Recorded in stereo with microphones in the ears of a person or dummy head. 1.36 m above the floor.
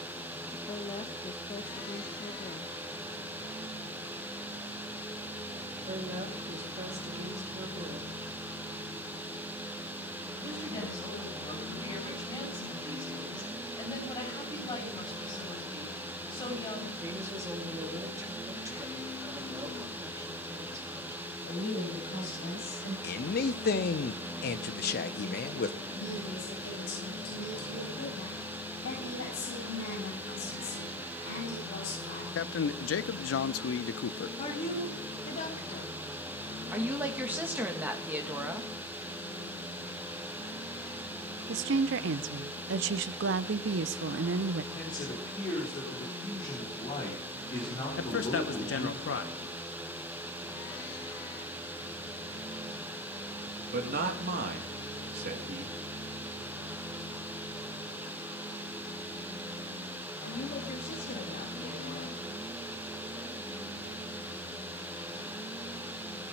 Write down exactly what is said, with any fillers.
Before last was Portuguese program. Before last was Portuguese program. Usually that's all over. We are rich man's these days. And then what a happy life must be supposed to be. So young. Things was over the little turn of trade on a low and you need to cost us anything, answered the Shaggy Man with Captain Jacob John Tweedy Cooper. Are you the doctor? Are you like your sister in that, Theodora? The stranger answered that she should gladly be useful in any way. Hence it appears that the diffusion of light is not. At first that was the general cry. But not mine, said he. You like your sister in that?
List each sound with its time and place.
0.7 s a woman speaking: 20° left (ahead or behind), 0.8 m
5.9 s a woman speaking: 40° right (ahead or behind), 2.5 m
10.4 s a woman speaking: 20° left (ahead or behind), 7 m
17.0 s a woman speaking: 20° right (ahead or behind), 3 m
21.4 s a woman speaking: 60° left (ahead or behind), 6 m
23.0 s a man speaking: 50° left (ahead or behind), 1.0 m
25.9 s a woman speaking: 80° left, 9.5 m
32.4 s a man speaking: 70° left (ahead or behind), 0.6 m
34.4 s a woman speaking: 35° left (ahead or behind), 3 m
36.7 s a woman speaking: 15° right (ahead or behind), 1.8 m
41.5 s a woman speaking: 70° right (ahead or behind), 0.7 m
44.7 s a man speaking: 25° left (ahead or behind), 3.5 m
48.0 s a man speaking: 70° left (ahead or behind), 1.1 m
53.7 s a man speaking: 60° right (ahead or behind), 1.8 m
60.2 s a woman speaking: 45° left (ahead or behind), 1.8 m